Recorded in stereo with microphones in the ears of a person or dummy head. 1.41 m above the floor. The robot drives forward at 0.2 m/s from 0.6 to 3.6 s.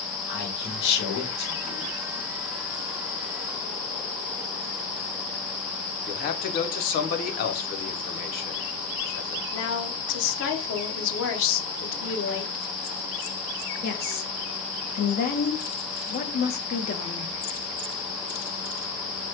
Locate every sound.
0.3 s a man speaking: 60° left (ahead or behind), 1.2 m; by 2.0 s 70° left (ahead or behind), 1.1 m
6.1 s a man speaking: 45° left (ahead or behind), 0.6 m
9.5 s a woman speaking: 70° left (ahead or behind), 0.8 m
13.8 s a woman speaking: 45° left (ahead or behind), 0.6 m